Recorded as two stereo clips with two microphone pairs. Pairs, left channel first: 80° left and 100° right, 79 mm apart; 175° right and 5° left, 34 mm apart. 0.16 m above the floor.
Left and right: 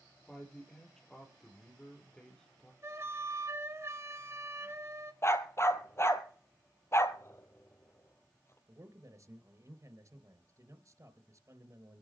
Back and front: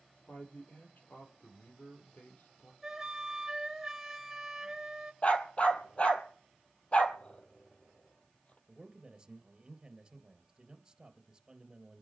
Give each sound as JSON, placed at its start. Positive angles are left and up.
{"t": 0.3, "sound": "a man speaking", "azimuth_deg": 160, "distance_m": 5.0}
{"t": 2.8, "sound": "a flute", "azimuth_deg": -60, "distance_m": 1.2}
{"t": 5.2, "sound": "a dog barking", "azimuth_deg": 135, "distance_m": 1.3}
{"t": 8.7, "sound": "a man speaking", "azimuth_deg": -60, "distance_m": 3.0}